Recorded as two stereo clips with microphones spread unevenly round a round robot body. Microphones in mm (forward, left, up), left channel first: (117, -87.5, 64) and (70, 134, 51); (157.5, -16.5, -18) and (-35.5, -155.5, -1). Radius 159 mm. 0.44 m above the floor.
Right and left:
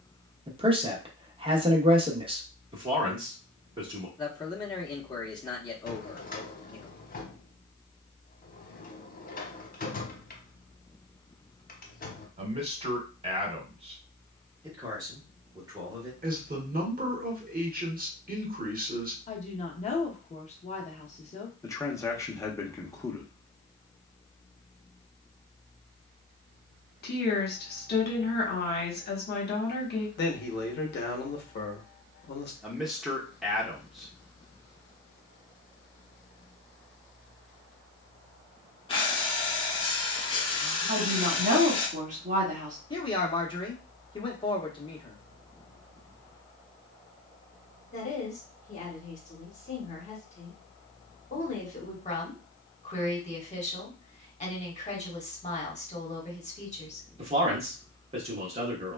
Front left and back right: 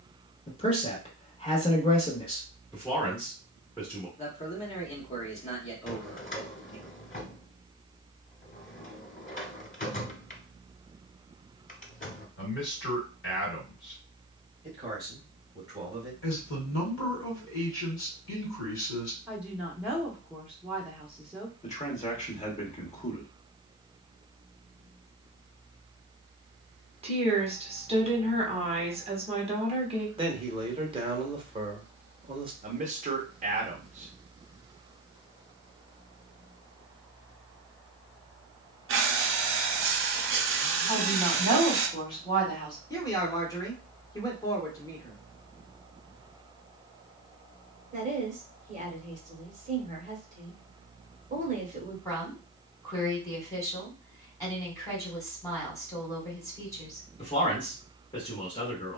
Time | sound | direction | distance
0.5 | a man speaking | 70° left | 0.9 m
2.7 | a man speaking | 100° left | 1.4 m
4.2 | a man speaking | 5° right | 0.9 m
5.9 | a drawer | 25° right | 1.0 m
12.4 | a man speaking | 45° left | 1.6 m
14.6 | a man speaking | 150° left | 1.1 m
16.2 | a man speaking | 60° left | 1.4 m
19.3 | a woman speaking | 55° right | 0.8 m
21.6 | a man speaking | straight ahead | 0.9 m
27.0 | a woman speaking | 85° right | 1.1 m
30.2 | a man speaking | 80° right | 0.9 m
32.6 | a man speaking | straight behind | 0.8 m
38.9 | breathing | 140° right | 0.6 m
40.9 | a woman speaking | 90° left | 1.6 m
42.9 | a man speaking | 20° right | 1.1 m
47.9 | a woman speaking | 105° right | 1.2 m
52.0 | a woman speaking | 30° right | 1.7 m
57.2 | a man speaking | 80° left | 1.1 m